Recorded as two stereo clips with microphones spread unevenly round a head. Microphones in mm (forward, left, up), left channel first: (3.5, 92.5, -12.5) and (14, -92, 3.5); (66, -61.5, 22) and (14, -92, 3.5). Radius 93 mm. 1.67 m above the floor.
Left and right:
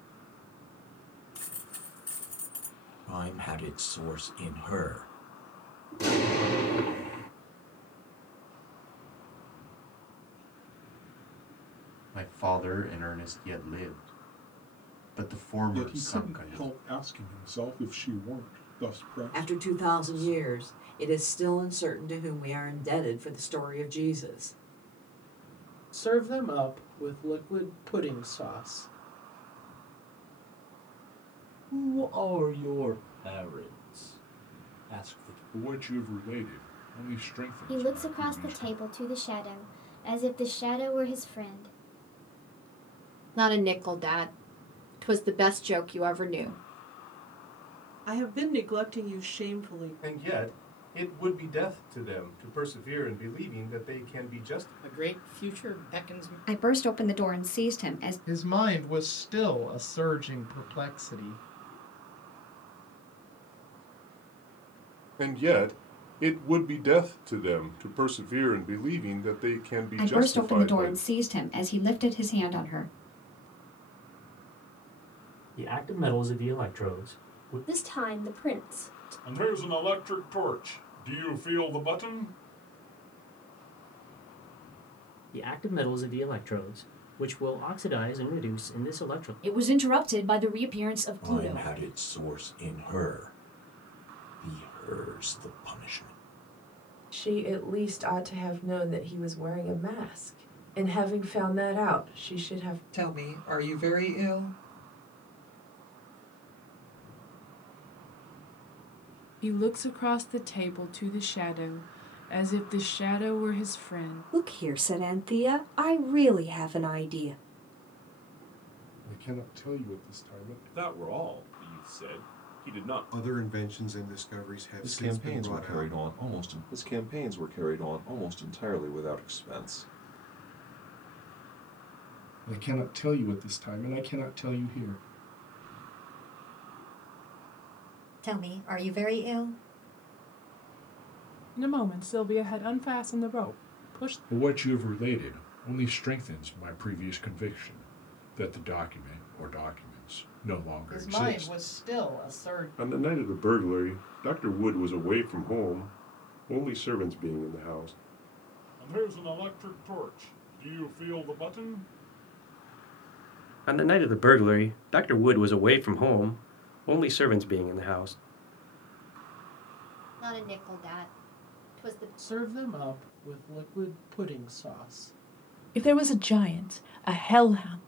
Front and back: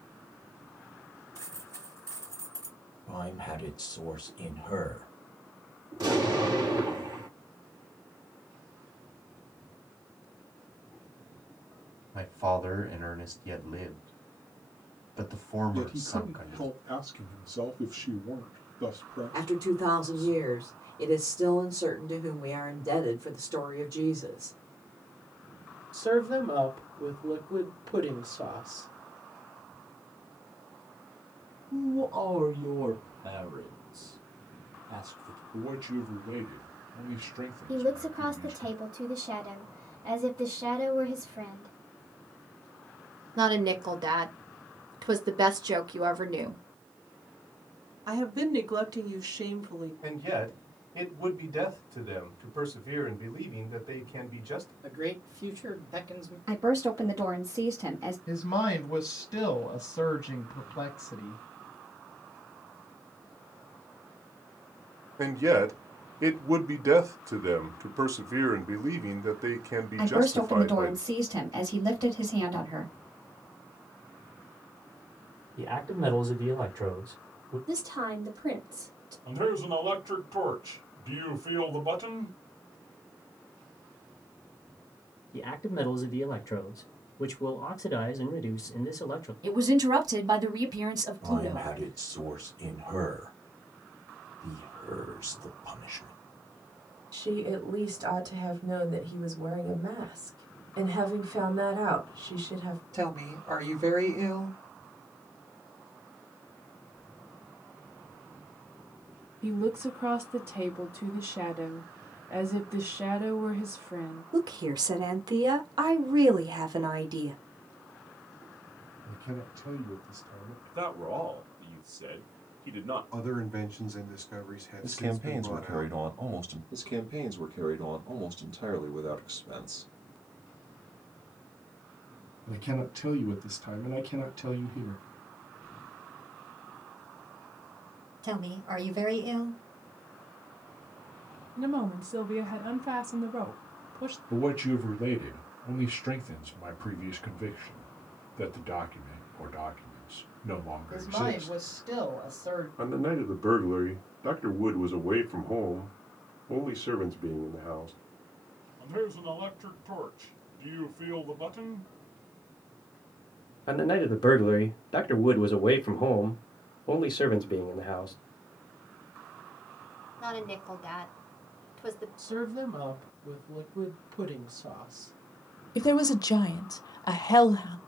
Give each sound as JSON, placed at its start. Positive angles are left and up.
{"t": 1.4, "sound": "a dropped coin", "azimuth_deg": 160, "distance_m": 2.0}
{"t": 3.1, "sound": "a man speaking", "azimuth_deg": 85, "distance_m": 0.9}
{"t": 5.9, "sound": "an explosion", "azimuth_deg": 165, "distance_m": 1.8}
{"t": 12.1, "sound": "a man speaking", "azimuth_deg": 155, "distance_m": 2.0}
{"t": 15.7, "sound": "a man speaking", "azimuth_deg": -160, "distance_m": 1.9}
{"t": 19.3, "sound": "a woman speaking", "azimuth_deg": 170, "distance_m": 1.9}
{"t": 25.9, "sound": "a woman speaking", "azimuth_deg": 170, "distance_m": 1.8}
{"t": 31.7, "sound": "a man speaking", "azimuth_deg": -140, "distance_m": 1.0}
{"t": 35.5, "sound": "a man speaking", "azimuth_deg": 175, "distance_m": 1.1}
{"t": 37.7, "sound": "a woman speaking", "azimuth_deg": 160, "distance_m": 1.1}
{"t": 43.4, "sound": "a woman speaking", "azimuth_deg": -150, "distance_m": 0.8}
{"t": 48.1, "sound": "a woman speaking", "azimuth_deg": -140, "distance_m": 1.0}
{"t": 50.0, "sound": "a man speaking", "azimuth_deg": 160, "distance_m": 2.5}
{"t": 54.8, "sound": "a man speaking", "azimuth_deg": 145, "distance_m": 1.0}
{"t": 56.5, "sound": "a woman speaking", "azimuth_deg": 140, "distance_m": 0.6}
{"t": 58.3, "sound": "a woman speaking", "azimuth_deg": 65, "distance_m": 1.1}
{"t": 65.2, "sound": "a man speaking", "azimuth_deg": -125, "distance_m": 0.7}
{"t": 70.0, "sound": "a woman speaking", "azimuth_deg": 155, "distance_m": 1.7}
{"t": 75.6, "sound": "a man speaking", "azimuth_deg": 165, "distance_m": 2.0}
{"t": 77.7, "sound": "a woman speaking", "azimuth_deg": 170, "distance_m": 1.6}
{"t": 79.2, "sound": "a man speaking", "azimuth_deg": 160, "distance_m": 2.0}
{"t": 85.3, "sound": "a man speaking", "azimuth_deg": 55, "distance_m": 0.6}
{"t": 89.4, "sound": "a woman speaking", "azimuth_deg": -150, "distance_m": 1.1}
{"t": 91.2, "sound": "a man speaking", "azimuth_deg": 160, "distance_m": 1.5}
{"t": 97.1, "sound": "a woman speaking", "azimuth_deg": -175, "distance_m": 2.0}
{"t": 102.9, "sound": "a woman speaking", "azimuth_deg": 160, "distance_m": 1.9}
{"t": 109.4, "sound": "a woman speaking", "azimuth_deg": 125, "distance_m": 0.7}
{"t": 114.3, "sound": "a woman speaking", "azimuth_deg": -155, "distance_m": 0.7}
{"t": 119.0, "sound": "a man speaking", "azimuth_deg": 160, "distance_m": 2.0}
{"t": 120.7, "sound": "a man speaking", "azimuth_deg": -150, "distance_m": 1.3}
{"t": 123.1, "sound": "a man speaking", "azimuth_deg": 120, "distance_m": 1.1}
{"t": 124.8, "sound": "a man speaking", "azimuth_deg": -100, "distance_m": 0.6}
{"t": 126.7, "sound": "a man speaking", "azimuth_deg": -160, "distance_m": 1.7}
{"t": 132.5, "sound": "a man speaking", "azimuth_deg": 145, "distance_m": 1.6}
{"t": 138.2, "sound": "a woman speaking", "azimuth_deg": -165, "distance_m": 1.3}
{"t": 141.6, "sound": "a woman speaking", "azimuth_deg": 160, "distance_m": 0.6}
{"t": 144.3, "sound": "a man speaking", "azimuth_deg": 135, "distance_m": 1.2}
{"t": 150.9, "sound": "a woman speaking", "azimuth_deg": 165, "distance_m": 2.5}
{"t": 152.8, "sound": "a man speaking", "azimuth_deg": 145, "distance_m": 1.6}
{"t": 158.8, "sound": "a man speaking", "azimuth_deg": -155, "distance_m": 1.4}
{"t": 163.7, "sound": "a man speaking", "azimuth_deg": 70, "distance_m": 0.6}
{"t": 170.2, "sound": "a woman speaking", "azimuth_deg": -35, "distance_m": 0.7}
{"t": 172.2, "sound": "a woman speaking", "azimuth_deg": -155, "distance_m": 1.5}
{"t": 175.8, "sound": "a woman speaking", "azimuth_deg": 10, "distance_m": 0.5}